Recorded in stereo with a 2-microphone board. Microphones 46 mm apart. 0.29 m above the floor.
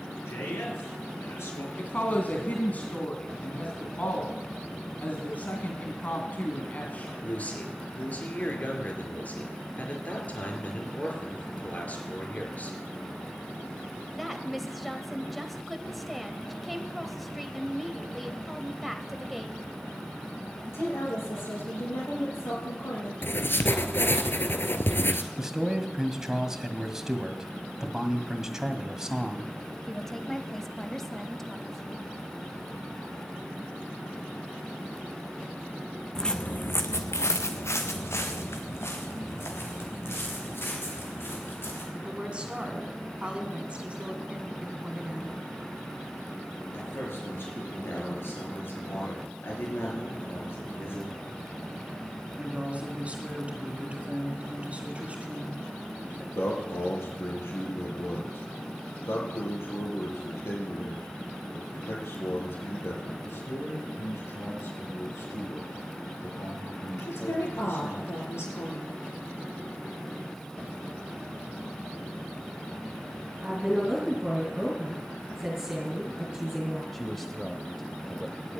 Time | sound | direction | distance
0.3 | a man speaking | 70° left (ahead or behind) | 5.5 m
1.8 | a woman speaking | 35° left (ahead or behind) | 2.5 m
7.2 | a man speaking | 30° left (ahead or behind) | 4.5 m
14.1 | a woman speaking | centre (ahead or behind) | 1.5 m
20.7 | a woman speaking | 60° left (ahead or behind) | 6.5 m
23.2 | writing | 60° left (ahead or behind) | 1.3 m
25.4 | a man speaking | 15° right (ahead or behind) | 1.7 m
29.9 | a woman speaking | 10° left (ahead or behind) | 1.1 m
36.1 | footsteps | 10° left (ahead or behind) | 1.0 m
41.9 | a woman speaking | 20° right (ahead or behind) | 2.5 m
46.7 | a man speaking | 60° left (ahead or behind) | 6.5 m
52.4 | a woman speaking | 30° right (ahead or behind) | 3.5 m
56.4 | a man speaking | 60° left (ahead or behind) | 6 m
63.2 | a man speaking | 75° left (ahead or behind) | 7 m
67.1 | a woman speaking | 75° left (ahead or behind) | 6 m
73.4 | a woman speaking | 15° right (ahead or behind) | 3.5 m
76.9 | a man speaking | 5° left (ahead or behind) | 1.0 m